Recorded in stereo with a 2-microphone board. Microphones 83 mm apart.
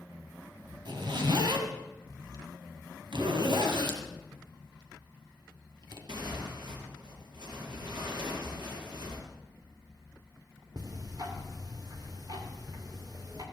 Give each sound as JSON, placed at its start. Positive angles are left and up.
{"t": 0.8, "sound": "a zipper", "side_deg": -65, "distance_m": 1.8}
{"t": 6.1, "sound": "tearing paper", "side_deg": -60, "distance_m": 4.5}
{"t": 10.8, "sound": "ticking", "side_deg": -50, "distance_m": 2.0}